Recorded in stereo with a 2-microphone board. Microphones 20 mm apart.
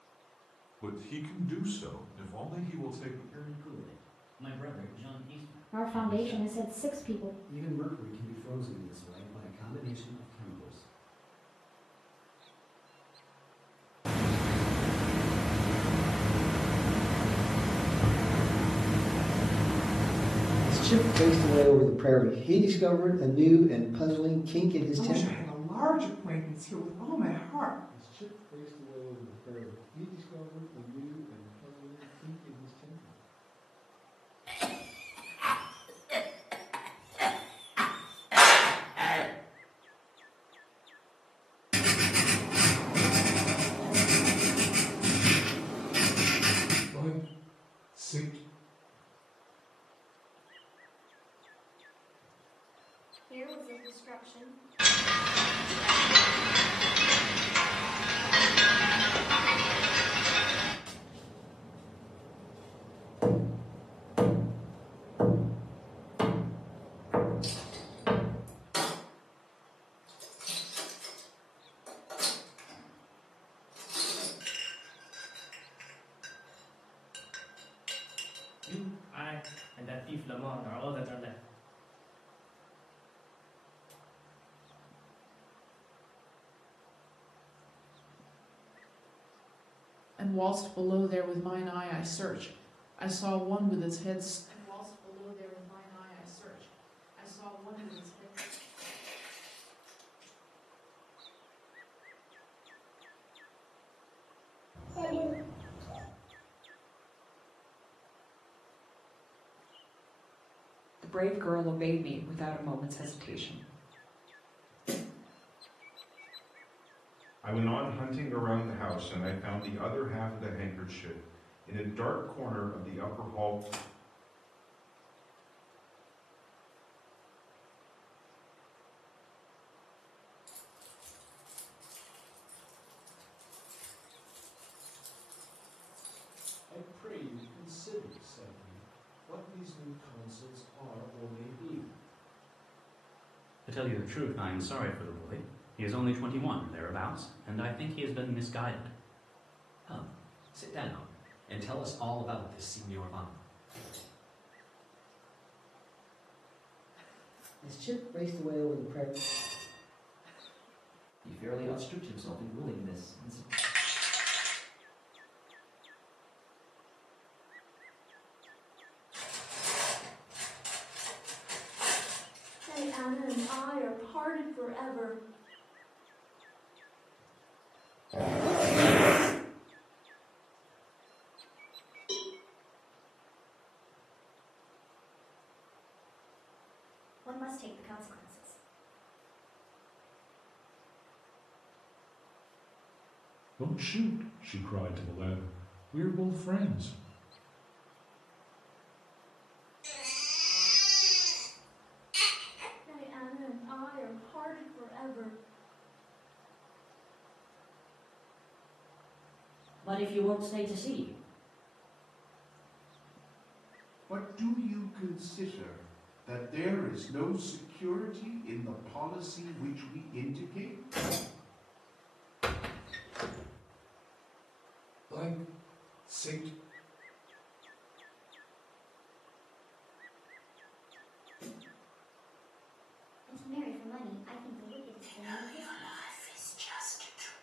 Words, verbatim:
But he can do so if only he will take... Very good. My brother, John Eastman. Our foundation has had six people. Even mercury can be frozen in this way by a combination of chemicals. As Chip raced away over the prairie, he discovered a new and puzzling kink in his temper. I wish I had a large acquaintance here with all my heart. As Chip raced away over the prairie, he discovered a new and puzzling kink in his temper. Sick. Here was the destruction. You, I, and that thief Lamont are all that are left. And whilst below there with mine eye I search, I saw one with its head. And whilst below there with mine eye I search, I saw one with its head. Hello. The brave girl obeyed me without a moment's hesitation. I went on hunting around the house, and I found the other half of the handkerchief in a dark corner of the upper hall. I pray you consider, said he, what these new counsels are or may be. To tell you the truth, I am sorry for the boy. He is only twenty-one, thereabouts, and I think he has been misguided. Come, sit down, and tell us all about this, Signor Vanno. As Chip raced away over the prairie, he fairly outstripped himself in willingness. And Anna and I are parted forever. One must take the consequences. Don't shoot, she cried to the lad. We are both friends. Diana and I are parted forever. But if you won't stay to see? But do you consider that there is no security in the policy which we indicate? Blank, sink. And to marry for money, I think the wickedest thing in existence.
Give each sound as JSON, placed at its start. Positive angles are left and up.
{"t": 0.8, "sound": "a man speaking", "side_deg": 55, "distance_m": 0.5}
{"t": 3.3, "sound": "a man speaking", "side_deg": -55, "distance_m": 1.0}
{"t": 5.7, "sound": "a woman speaking", "side_deg": 20, "distance_m": 0.6}
{"t": 7.5, "sound": "a man speaking", "side_deg": 50, "distance_m": 1.3}
{"t": 14.1, "sound": "a hiss", "side_deg": 0, "distance_m": 0.6}
{"t": 20.6, "sound": "a man speaking", "side_deg": -30, "distance_m": 0.7}
{"t": 25.0, "sound": "a woman speaking", "side_deg": 60, "distance_m": 1.7}
{"t": 27.9, "sound": "a man speaking", "side_deg": -35, "distance_m": 0.6}
{"t": 34.5, "sound": "a cough", "side_deg": 0, "distance_m": 0.6}
{"t": 38.4, "sound": "a clap", "side_deg": 15, "distance_m": 0.9}
{"t": 41.7, "sound": "writing", "side_deg": -40, "distance_m": 0.5}
{"t": 46.9, "sound": "a man speaking", "side_deg": -5, "distance_m": 1.5}
{"t": 53.3, "sound": "a woman speaking", "side_deg": 60, "distance_m": 0.8}
{"t": 54.8, "sound": "a chime", "side_deg": -35, "distance_m": 0.5}
{"t": 60.9, "sound": "tapping", "side_deg": -35, "distance_m": 0.9}
{"t": 67.4, "sound": "a dropped coin", "side_deg": 5, "distance_m": 1.9}
{"t": 74.4, "sound": "a clink", "side_deg": -25, "distance_m": 0.7}
{"t": 78.7, "sound": "a man speaking", "side_deg": 20, "distance_m": 0.9}
{"t": 83.9, "sound": "a ringtone", "side_deg": 40, "distance_m": 1.9}
{"t": 90.2, "sound": "a woman speaking", "side_deg": -15, "distance_m": 0.6}
{"t": 94.5, "sound": "a woman speaking", "side_deg": 40, "distance_m": 1.8}
{"t": 98.3, "sound": "crushing", "side_deg": 20, "distance_m": 2.0}
{"t": 104.8, "sound": "a child speaking", "side_deg": 55, "distance_m": 1.1}
{"t": 111.0, "sound": "a woman speaking", "side_deg": -50, "distance_m": 0.7}
{"t": 114.9, "sound": "a snare drum", "side_deg": 70, "distance_m": 0.8}
{"t": 117.4, "sound": "a man speaking", "side_deg": 15, "distance_m": 1.5}
{"t": 123.6, "sound": "a splash", "side_deg": 35, "distance_m": 0.6}
{"t": 130.5, "sound": "keys jangling", "side_deg": -5, "distance_m": 0.9}
{"t": 136.7, "sound": "a man speaking", "side_deg": 45, "distance_m": 2.0}
{"t": 143.7, "sound": "a man speaking", "side_deg": -50, "distance_m": 0.6}
{"t": 149.9, "sound": "a man speaking", "side_deg": -15, "distance_m": 0.9}
{"t": 153.7, "sound": "tearing paper", "side_deg": -10, "distance_m": 1.9}
{"t": 157.6, "sound": "a man speaking", "side_deg": 40, "distance_m": 1.3}
{"t": 159.2, "sound": "a bell", "side_deg": 15, "distance_m": 1.5}
{"t": 161.2, "sound": "a man speaking", "side_deg": 5, "distance_m": 1.7}
{"t": 163.5, "sound": "a rattle", "side_deg": -60, "distance_m": 0.9}
{"t": 169.1, "sound": "cutlery clinking", "side_deg": -35, "distance_m": 1.4}
{"t": 172.7, "sound": "a woman speaking", "side_deg": -15, "distance_m": 1.1}
{"t": 178.1, "sound": "a zipper", "side_deg": -50, "distance_m": 0.5}
{"t": 182.1, "sound": "a cowbell", "side_deg": -65, "distance_m": 1.2}
{"t": 187.2, "sound": "a woman speaking", "side_deg": 45, "distance_m": 2.0}
{"t": 193.6, "sound": "a man speaking", "side_deg": -50, "distance_m": 0.5}
{"t": 199.8, "sound": "a baby crying", "side_deg": 20, "distance_m": 1.0}
{"t": 202.9, "sound": "a woman speaking", "side_deg": 35, "distance_m": 1.9}
{"t": 209.8, "sound": "a man speaking", "side_deg": 30, "distance_m": 1.1}
{"t": 214.1, "sound": "a man speaking", "side_deg": -20, "distance_m": 1.1}
{"t": 220.9, "sound": "tearing paper", "side_deg": 10, "distance_m": 1.2}
{"t": 222.4, "sound": "a squeak", "side_deg": 5, "distance_m": 0.6}
{"t": 225.1, "sound": "a man speaking", "side_deg": -65, "distance_m": 1.1}
{"t": 231.4, "sound": "a snare drum", "side_deg": 35, "distance_m": 2.0}
{"t": 233.3, "sound": "a woman speaking", "side_deg": 35, "distance_m": 2.0}
{"t": 235.0, "sound": "whispering", "side_deg": 5, "distance_m": 1.3}